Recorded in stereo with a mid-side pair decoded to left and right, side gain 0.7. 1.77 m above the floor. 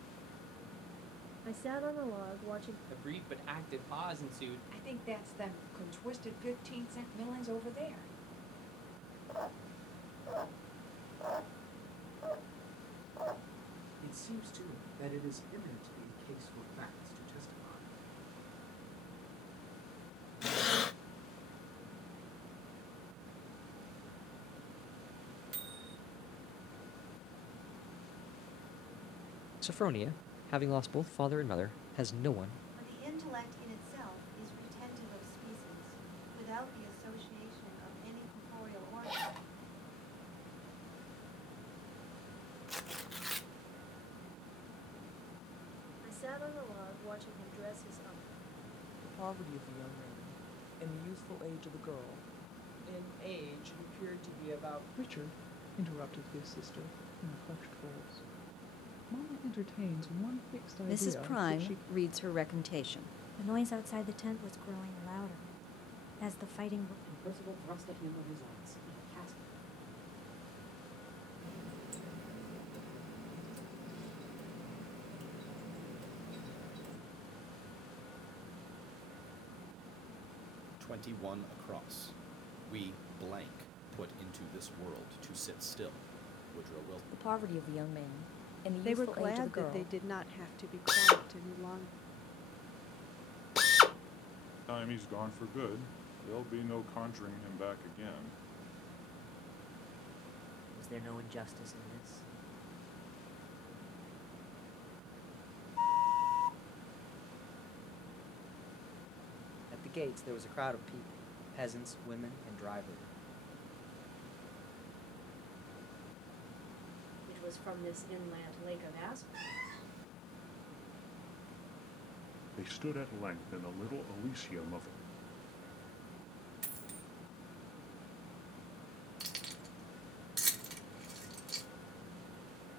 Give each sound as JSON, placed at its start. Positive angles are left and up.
{"t": 1.4, "sound": "a woman speaking", "azimuth_deg": -35, "distance_m": 0.6}
{"t": 2.9, "sound": "a man speaking", "azimuth_deg": -50, "distance_m": 1.9}
{"t": 4.7, "sound": "a woman speaking", "azimuth_deg": -10, "distance_m": 2.5}
{"t": 9.3, "sound": "a squeak", "azimuth_deg": -10, "distance_m": 3.0}
{"t": 14.0, "sound": "a man speaking", "azimuth_deg": -70, "distance_m": 4.0}
{"t": 20.4, "sound": "breathing", "azimuth_deg": 35, "distance_m": 1.1}
{"t": 25.5, "sound": "a microwave", "azimuth_deg": -40, "distance_m": 1.1}
{"t": 29.6, "sound": "a man speaking", "azimuth_deg": 45, "distance_m": 0.5}
{"t": 32.8, "sound": "a woman speaking", "azimuth_deg": -55, "distance_m": 6.0}
{"t": 39.0, "sound": "a zipper", "azimuth_deg": -15, "distance_m": 3.0}
{"t": 42.7, "sound": "tearing paper", "azimuth_deg": -5, "distance_m": 1.1}
{"t": 46.0, "sound": "a woman speaking", "azimuth_deg": -15, "distance_m": 3.0}
{"t": 49.0, "sound": "a woman speaking", "azimuth_deg": 30, "distance_m": 0.8}
{"t": 52.9, "sound": "a woman speaking", "azimuth_deg": -10, "distance_m": 2.5}
{"t": 55.0, "sound": "a woman speaking", "azimuth_deg": 15, "distance_m": 1.0}
{"t": 60.9, "sound": "a woman speaking", "azimuth_deg": 40, "distance_m": 0.8}
{"t": 63.4, "sound": "a woman speaking", "azimuth_deg": 20, "distance_m": 1.2}
{"t": 67.0, "sound": "a man speaking", "azimuth_deg": -35, "distance_m": 4.0}
{"t": 71.4, "sound": "a running tap", "azimuth_deg": -45, "distance_m": 5.0}
{"t": 80.8, "sound": "a man speaking", "azimuth_deg": -35, "distance_m": 1.2}
{"t": 87.1, "sound": "a woman speaking", "azimuth_deg": 55, "distance_m": 0.6}
{"t": 88.8, "sound": "a woman speaking", "azimuth_deg": 20, "distance_m": 0.5}
{"t": 90.9, "sound": "a drill", "azimuth_deg": 30, "distance_m": 1.5}
{"t": 94.7, "sound": "a man speaking", "azimuth_deg": 35, "distance_m": 1.3}
{"t": 100.8, "sound": "a man speaking", "azimuth_deg": -15, "distance_m": 1.7}
{"t": 105.8, "sound": "a flute", "azimuth_deg": 50, "distance_m": 1.3}
{"t": 109.7, "sound": "a man speaking", "azimuth_deg": 0, "distance_m": 1.3}
{"t": 117.3, "sound": "a woman speaking", "azimuth_deg": -70, "distance_m": 3.0}
{"t": 119.3, "sound": "a cat meowing", "azimuth_deg": -60, "distance_m": 3.5}
{"t": 122.6, "sound": "a man speaking", "azimuth_deg": 0, "distance_m": 1.4}
{"t": 126.6, "sound": "a dropped coin", "azimuth_deg": -45, "distance_m": 4.0}
{"t": 129.2, "sound": "keys jangling", "azimuth_deg": -30, "distance_m": 4.0}